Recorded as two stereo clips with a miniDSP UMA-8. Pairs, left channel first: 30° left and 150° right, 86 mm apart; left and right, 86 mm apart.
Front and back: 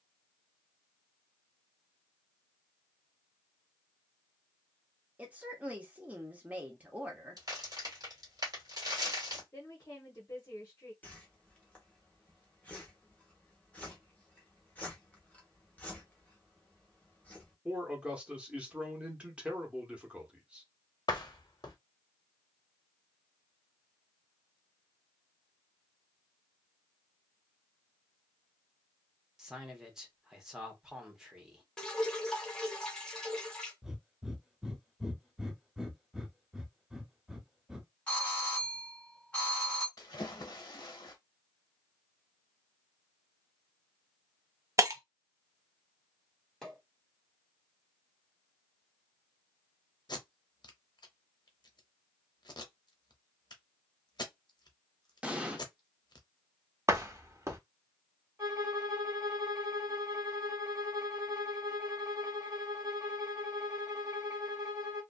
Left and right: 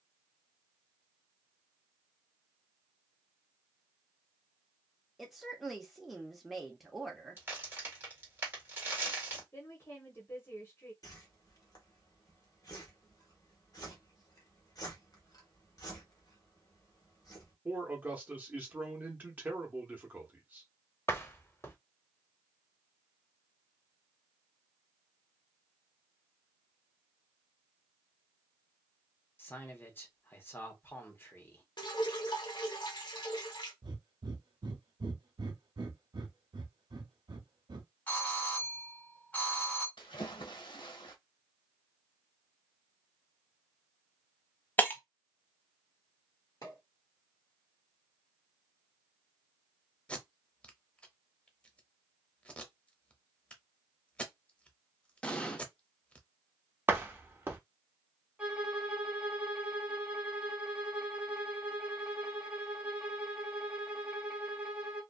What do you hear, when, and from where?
5.2 s a woman speaking: straight behind, 0.8 m
7.4 s a crack: 145° right, 1.4 m
9.5 s a woman speaking: 60° left, 1.0 m
11.0 s a whoosh: 100° left, 1.0 m
17.6 s a man speaking: 100° right, 1.0 m
21.1 s a door slam: 40° left, 0.7 m
29.4 s a man speaking: 135° left, 0.9 m
31.8 s dripping: 110° left, 0.8 m
33.8 s breathing: 65° right, 0.5 m
38.1 s a doorbell: 75° left, 1.7 m
40.0 s a splash: 70° left, 0.8 m
44.8 s breaking glass: 155° left, 0.6 m
46.6 s a pop: 115° left, 1.7 m
50.1 s tape being pulled: 15° left, 0.6 m
55.2 s an explosion: 150° left, 0.6 m
56.9 s a door slam: 135° right, 0.7 m
58.4 s a violin: 150° right, 1.7 m